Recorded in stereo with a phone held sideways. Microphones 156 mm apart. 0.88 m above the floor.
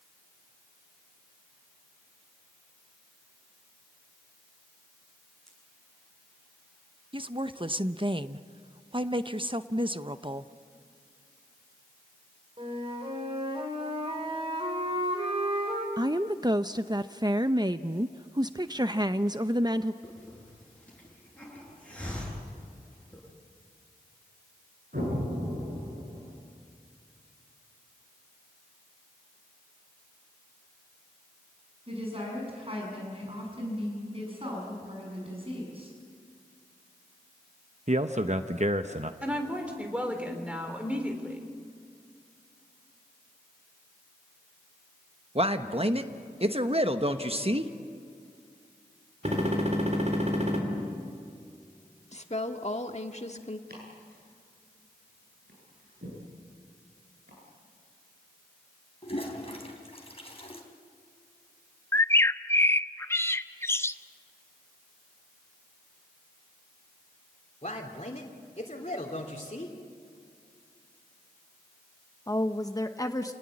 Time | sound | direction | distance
5.5 | a pop | 5° left (ahead or behind) | 8.5 m
7.1 | a woman speaking | 35° right (ahead or behind) | 0.7 m
12.6 | a flute | 35° right (ahead or behind) | 4 m
16.0 | a woman speaking | 25° right (ahead or behind) | 0.5 m
20.0 | a hiss | 10° left (ahead or behind) | 10 m
24.9 | an explosion | 70° right (ahead or behind) | 6.5 m
31.9 | a woman speaking | 35° right (ahead or behind) | 7.5 m
37.9 | a man speaking | 50° right (ahead or behind) | 0.8 m
39.2 | a woman speaking | 5° right (ahead or behind) | 3.5 m
45.4 | a man speaking | 40° right (ahead or behind) | 1.1 m
49.2 | a gunshot | 45° right (ahead or behind) | 3.5 m
52.1 | a woman speaking | 45° left (ahead or behind) | 1.6 m
53.7 | chopping | 85° right | 9.5 m
59.0 | a toilet flushing | 40° left (ahead or behind) | 3.5 m
61.9 | a bird | 15° left (ahead or behind) | 0.5 m
67.6 | a man speaking | 45° left (ahead or behind) | 3 m
72.3 | a woman speaking | 20° left (ahead or behind) | 1.0 m